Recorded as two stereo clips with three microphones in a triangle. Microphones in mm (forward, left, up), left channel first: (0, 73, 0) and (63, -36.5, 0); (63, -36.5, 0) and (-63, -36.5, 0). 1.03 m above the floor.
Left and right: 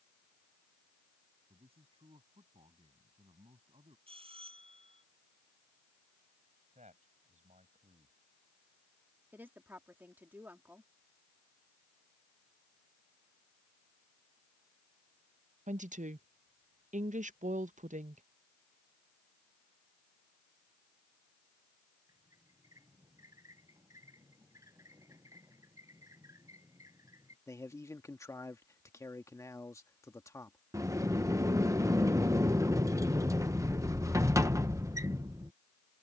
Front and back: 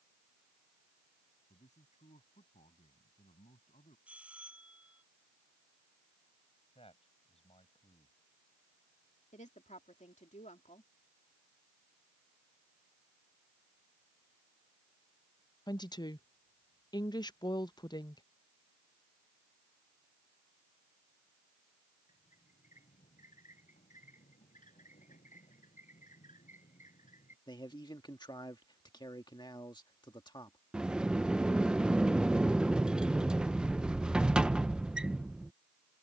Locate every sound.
1.5 s a man speaking: 20° right
4.1 s a bell: 100° right
6.8 s a man speaking: 40° right
9.3 s a woman speaking: 15° left
15.7 s a woman speaking: 60° right
22.1 s a squeak: 5° left
27.5 s a man speaking: 55° left
30.7 s a sliding door: 100° right